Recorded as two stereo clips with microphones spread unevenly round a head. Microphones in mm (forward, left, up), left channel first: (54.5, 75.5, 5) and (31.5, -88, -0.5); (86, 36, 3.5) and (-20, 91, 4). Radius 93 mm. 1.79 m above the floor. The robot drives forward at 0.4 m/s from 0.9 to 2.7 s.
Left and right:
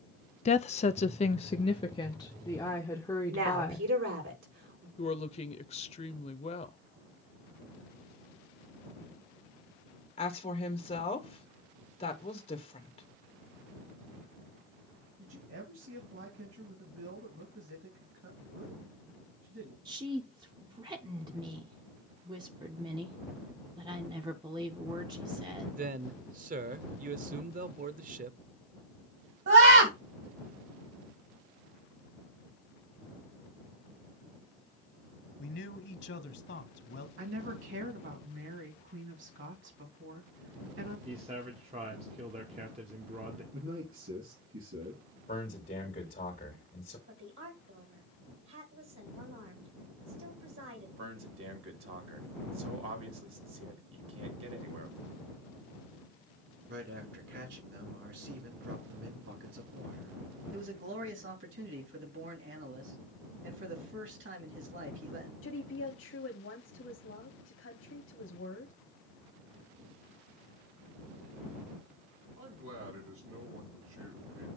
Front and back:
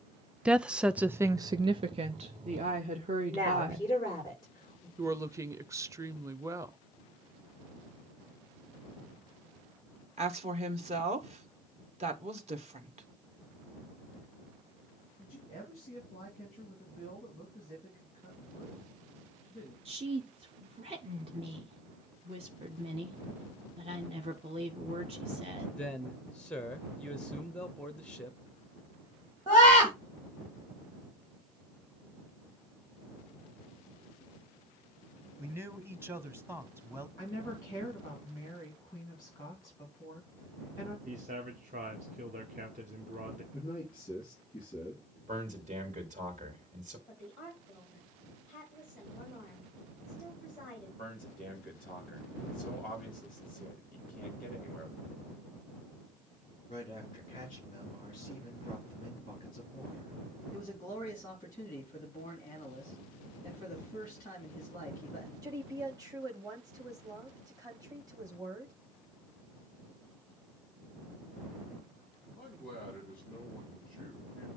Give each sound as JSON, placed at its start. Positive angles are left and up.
{"t": 0.5, "sound": "a woman speaking", "azimuth_deg": 75, "distance_m": 0.5}
{"t": 3.3, "sound": "a woman speaking", "azimuth_deg": -100, "distance_m": 5.5}
{"t": 5.0, "sound": "a woman speaking", "azimuth_deg": 100, "distance_m": 0.5}
{"t": 10.2, "sound": "a woman speaking", "azimuth_deg": 135, "distance_m": 1.4}
{"t": 15.2, "sound": "a man speaking", "azimuth_deg": -100, "distance_m": 2.5}
{"t": 19.9, "sound": "a woman speaking", "azimuth_deg": -165, "distance_m": 0.8}
{"t": 25.8, "sound": "a man speaking", "azimuth_deg": -110, "distance_m": 0.5}
{"t": 29.5, "sound": "a scream", "azimuth_deg": -100, "distance_m": 2.5}
{"t": 35.4, "sound": "a man speaking", "azimuth_deg": 85, "distance_m": 0.9}
{"t": 37.2, "sound": "a woman speaking", "azimuth_deg": -100, "distance_m": 3.0}
{"t": 41.0, "sound": "a man speaking", "azimuth_deg": -160, "distance_m": 0.8}
{"t": 43.5, "sound": "a man speaking", "azimuth_deg": -100, "distance_m": 3.5}
{"t": 45.3, "sound": "a man speaking", "azimuth_deg": 135, "distance_m": 2.5}
{"t": 47.1, "sound": "a woman speaking", "azimuth_deg": -115, "distance_m": 3.0}
{"t": 51.0, "sound": "a man speaking", "azimuth_deg": -115, "distance_m": 2.5}
{"t": 56.7, "sound": "a man speaking", "azimuth_deg": -95, "distance_m": 4.0}
{"t": 60.5, "sound": "a man speaking", "azimuth_deg": -100, "distance_m": 3.0}
{"t": 65.4, "sound": "a woman speaking", "azimuth_deg": 95, "distance_m": 1.1}
{"t": 72.4, "sound": "a man speaking", "azimuth_deg": -110, "distance_m": 3.0}